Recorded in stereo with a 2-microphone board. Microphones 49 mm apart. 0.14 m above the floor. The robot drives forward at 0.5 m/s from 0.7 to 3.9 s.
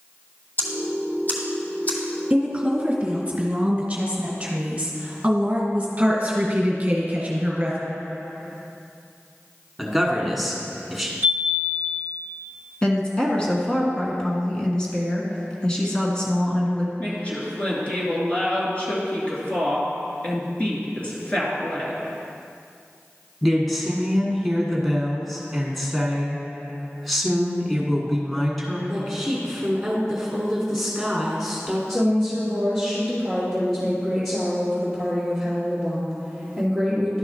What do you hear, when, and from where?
0.6 s ticking: 50° left (ahead or behind), 1.7 m; by 2.0 s 35° left (ahead or behind), 2 m
2.3 s a woman speaking: 20° right (ahead or behind), 2 m; by 5.9 s 25° right (ahead or behind), 1.7 m
6.0 s a woman speaking: 30° right (ahead or behind), 1.8 m
9.8 s a man speaking: 5° right (ahead or behind), 1.3 m
11.2 s a chime: 55° left (ahead or behind), 3 m
12.8 s a woman speaking: 15° left (ahead or behind), 1.4 m
17.0 s a woman speaking: 25° left (ahead or behind), 2 m
23.4 s a woman speaking: centre (ahead or behind), 1.4 m
28.9 s a woman speaking: 5° right (ahead or behind), 1.3 m
31.9 s a woman speaking: 5° left (ahead or behind), 2.5 m